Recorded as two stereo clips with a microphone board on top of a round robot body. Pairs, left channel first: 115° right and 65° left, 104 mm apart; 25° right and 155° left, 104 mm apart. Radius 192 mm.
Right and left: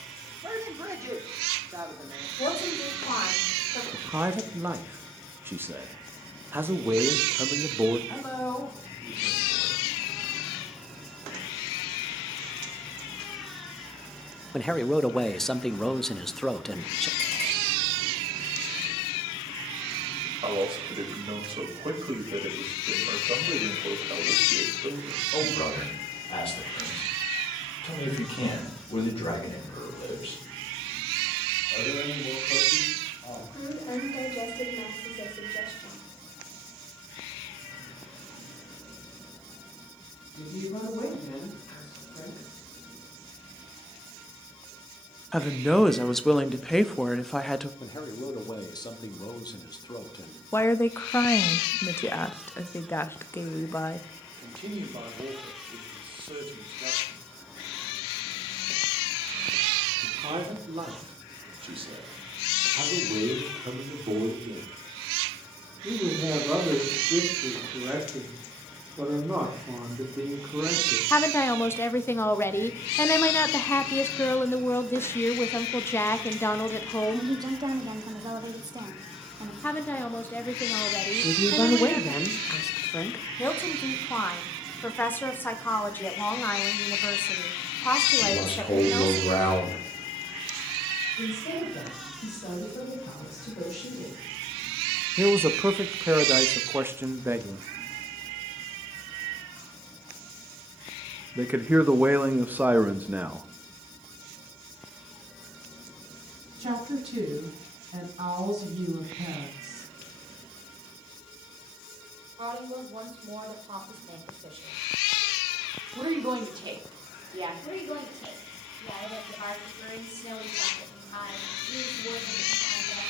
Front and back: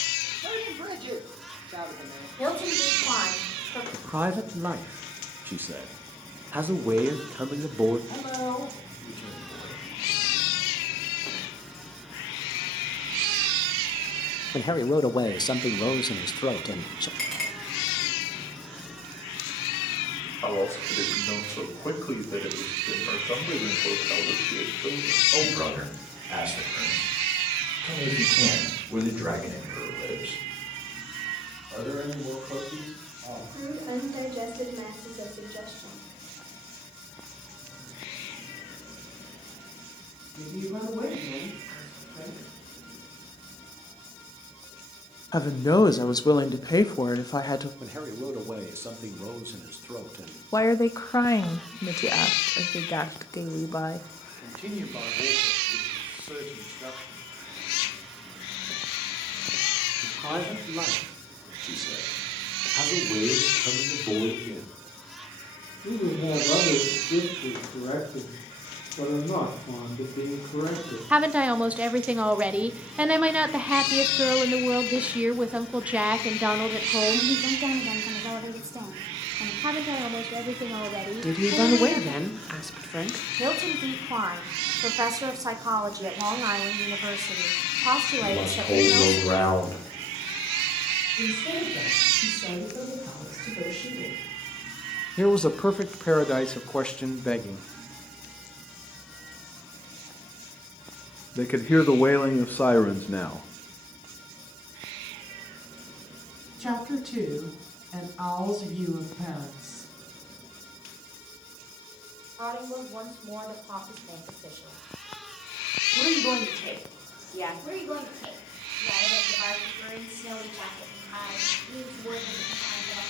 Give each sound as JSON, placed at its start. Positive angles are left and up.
{"t": 0.4, "sound": "a man speaking", "azimuth_deg": 125, "distance_m": 2.0}
{"t": 2.4, "sound": "a woman speaking", "azimuth_deg": -100, "distance_m": 2.5}
{"t": 3.9, "sound": "a man speaking", "azimuth_deg": 110, "distance_m": 1.0}
{"t": 8.1, "sound": "a man speaking", "azimuth_deg": -45, "distance_m": 2.0}
{"t": 14.5, "sound": "a man speaking", "azimuth_deg": -30, "distance_m": 0.7}
{"t": 17.2, "sound": "a clink", "azimuth_deg": -110, "distance_m": 5.0}
{"t": 20.4, "sound": "a man speaking", "azimuth_deg": 40, "distance_m": 3.5}
{"t": 25.3, "sound": "a man speaking", "azimuth_deg": -130, "distance_m": 4.0}
{"t": 31.7, "sound": "a man speaking", "azimuth_deg": -150, "distance_m": 5.0}
{"t": 33.5, "sound": "a woman speaking", "azimuth_deg": -155, "distance_m": 4.0}
{"t": 40.3, "sound": "a woman speaking", "azimuth_deg": -105, "distance_m": 6.5}
{"t": 45.3, "sound": "a woman speaking", "azimuth_deg": -25, "distance_m": 0.8}
{"t": 47.8, "sound": "a man speaking", "azimuth_deg": -145, "distance_m": 1.4}
{"t": 50.5, "sound": "a woman speaking", "azimuth_deg": -60, "distance_m": 0.8}
{"t": 54.4, "sound": "a man speaking", "azimuth_deg": 85, "distance_m": 2.5}
{"t": 60.0, "sound": "a man speaking", "azimuth_deg": 70, "distance_m": 2.5}
{"t": 65.8, "sound": "a man speaking", "azimuth_deg": -10, "distance_m": 1.6}
{"t": 71.1, "sound": "a woman speaking", "azimuth_deg": -140, "distance_m": 0.9}
{"t": 77.2, "sound": "a woman speaking", "azimuth_deg": 105, "distance_m": 1.4}
{"t": 79.6, "sound": "a woman speaking", "azimuth_deg": -175, "distance_m": 0.9}
{"t": 81.2, "sound": "a woman speaking", "azimuth_deg": -110, "distance_m": 1.0}
{"t": 83.4, "sound": "a woman speaking", "azimuth_deg": -175, "distance_m": 1.4}
{"t": 88.2, "sound": "a man speaking", "azimuth_deg": -80, "distance_m": 2.5}
{"t": 91.2, "sound": "a woman speaking", "azimuth_deg": -110, "distance_m": 3.0}
{"t": 95.2, "sound": "a man speaking", "azimuth_deg": 45, "distance_m": 0.9}
{"t": 101.3, "sound": "a man speaking", "azimuth_deg": 20, "distance_m": 0.8}
{"t": 106.6, "sound": "a woman speaking", "azimuth_deg": 70, "distance_m": 4.5}
{"t": 112.4, "sound": "a woman speaking", "azimuth_deg": 95, "distance_m": 2.5}
{"t": 116.0, "sound": "a woman speaking", "azimuth_deg": 35, "distance_m": 2.5}
{"t": 117.6, "sound": "a woman speaking", "azimuth_deg": -130, "distance_m": 6.5}